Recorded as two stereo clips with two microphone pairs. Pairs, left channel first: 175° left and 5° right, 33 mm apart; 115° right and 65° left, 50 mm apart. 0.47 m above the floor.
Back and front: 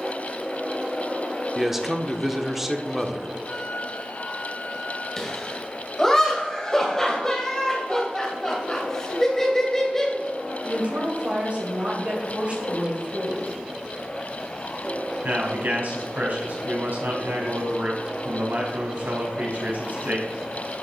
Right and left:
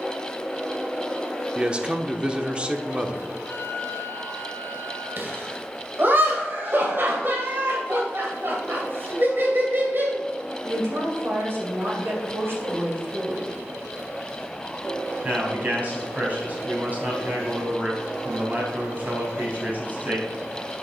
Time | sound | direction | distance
1.6 | a man speaking | 75° left | 0.7 m
3.4 | a flute | 145° right | 3 m
5.2 | laughter | 105° left | 2.5 m
10.7 | a woman speaking | 40° left | 2.5 m
15.2 | a man speaking | 15° left | 3 m